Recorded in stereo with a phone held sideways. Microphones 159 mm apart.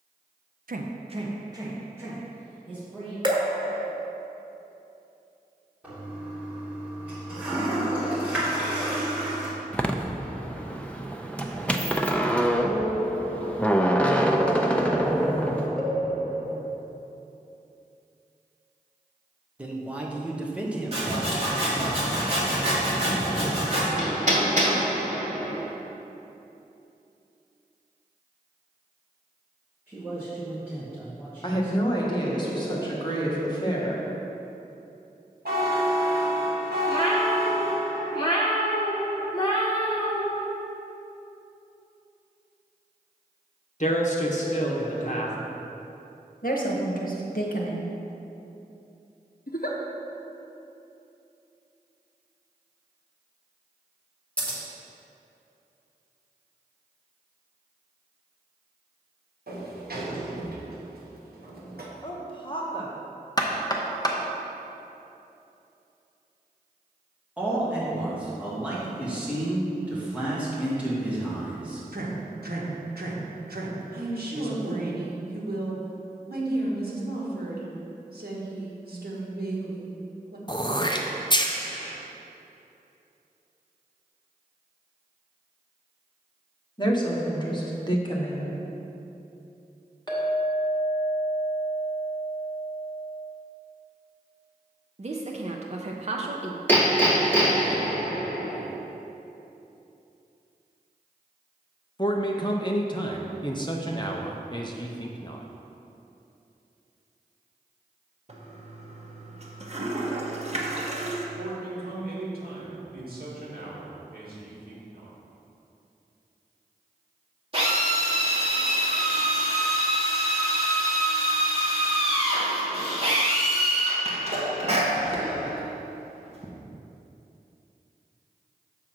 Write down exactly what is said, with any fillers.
Tramp, tramp, tramp, tramp. His brain. Then why do you defend him? She was too intent on what she I had no idea this was such a grave affair. Darrow stood still in the path. They're self-interested. They come in. All at once, a light is seen to flash into his eyes. Tramp, tramp, tramp, tramp. I am sure, Brady, you will. My dear Missus Lawford, said he, stirring vaguely. Their self-interest did come in. This account of her partial For it may come any time in such an hour as ye think not. For it may come any time in such an hour as ye think not.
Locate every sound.
0.7 s a man speaking: 65° right (ahead or behind), 0.5 m; by 3.1 s 5° right (ahead or behind), 1.8 m
3.2 s dripping: 30° right (ahead or behind), 1.3 m
5.8 s a toilet flushing: 10° right (ahead or behind), 2.5 m
9.7 s a door slam: 10° left (ahead or behind), 0.5 m
15.8 s a cowbell: centre (ahead or behind), 1.2 m
19.6 s a man speaking: 10° right (ahead or behind), 0.9 m
20.9 s sawing: 40° right (ahead or behind), 2.5 m
24.0 s hammering: 50° right (ahead or behind), 1.9 m
29.9 s a man speaking: 15° right (ahead or behind), 1.3 m
31.4 s a woman speaking: 30° left (ahead or behind), 1.3 m
35.5 s a buzzer: 75° right (ahead or behind), 2 m
36.9 s a cat meowing: 30° left (ahead or behind), 1.1 m
43.8 s a man speaking: 50° left (ahead or behind), 1.0 m
46.4 s a woman speaking: 65° left (ahead or behind), 1.0 m
49.5 s a giggle: 65° left (ahead or behind), 0.7 m
54.4 s scissors: 5° left (ahead or behind), 1.5 m
59.5 s a sliding door: 75° right (ahead or behind), 1.0 m
62.0 s a woman speaking: 30° left (ahead or behind), 1.1 m
63.4 s knocking: 25° left (ahead or behind), 0.7 m
67.4 s a man speaking: 10° right (ahead or behind), 2 m
71.9 s a man speaking: 75° right (ahead or behind), 1.3 m
73.9 s a woman speaking: 80° right, 1.6 m
80.5 s throat clearing: 30° left (ahead or behind), 0.6 m
86.8 s a woman speaking: 30° left (ahead or behind), 1.1 m
90.1 s a clink: 30° left (ahead or behind), 1.5 m
95.0 s a woman speaking: 45° right (ahead or behind), 0.5 m
96.7 s hammering: 10° left (ahead or behind), 2 m
102.0 s a man speaking: 30° left (ahead or behind), 0.5 m
108.3 s a toilet flushing: 45° right (ahead or behind), 0.9 m
111.3 s a man speaking: 75° right (ahead or behind), 2 m
117.5 s a drill: 35° right (ahead or behind), 2.5 m
124.0 s a sneeze: 40° right (ahead or behind), 1.4 m